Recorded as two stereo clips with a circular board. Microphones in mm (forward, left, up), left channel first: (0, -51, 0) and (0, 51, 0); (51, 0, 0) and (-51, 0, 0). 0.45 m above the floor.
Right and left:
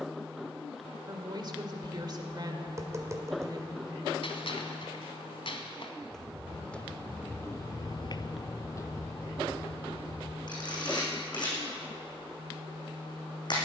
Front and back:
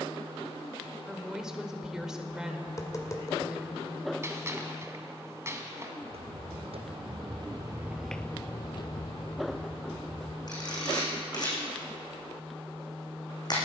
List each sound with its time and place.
1.1 s a woman speaking: 100° left, 1.8 m
2.7 s tapping: 45° left, 1.7 m
4.2 s a gunshot: 115° right, 1.7 m
6.0 s footsteps: 175° right, 1.9 m; by 10.4 s 20° right, 2.5 m
10.5 s a camera shutter: 45° right, 4.5 m